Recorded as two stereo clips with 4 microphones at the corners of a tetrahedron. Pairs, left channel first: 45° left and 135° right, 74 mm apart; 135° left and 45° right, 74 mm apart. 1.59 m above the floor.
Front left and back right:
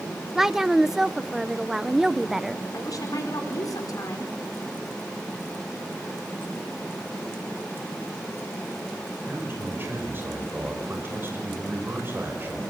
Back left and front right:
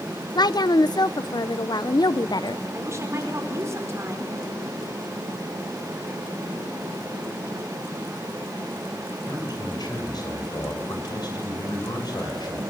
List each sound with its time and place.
0.3 s a woman speaking: 140° left, 0.6 m
2.7 s a woman speaking: 10° left, 4.5 m
9.3 s a man speaking: 165° left, 6 m